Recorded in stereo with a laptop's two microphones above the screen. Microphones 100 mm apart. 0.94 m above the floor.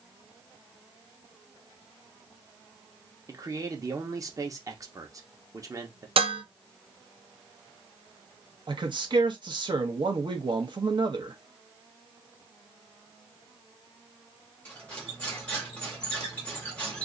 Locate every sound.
3.3 s a man speaking: 35° right (ahead or behind), 1.0 m
6.2 s dishes clattering: 70° right (ahead or behind), 0.6 m
8.7 s a man speaking: 50° right (ahead or behind), 0.8 m
14.7 s cutlery clinking: 15° left (ahead or behind), 1.3 m